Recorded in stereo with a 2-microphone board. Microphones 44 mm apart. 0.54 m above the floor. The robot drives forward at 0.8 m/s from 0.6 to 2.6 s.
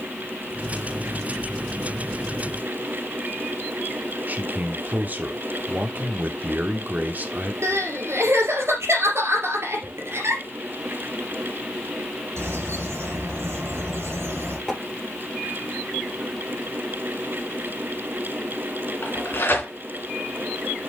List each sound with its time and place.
4.3 s a man speaking: 40° right (ahead or behind), 0.8 m
7.6 s crying: 75° right (ahead or behind), 2.5 m
12.4 s a bird: 75° right (ahead or behind), 3.5 m
14.7 s tapping: 5° left (ahead or behind), 3 m
19.0 s tearing paper: 60° left (ahead or behind), 2 m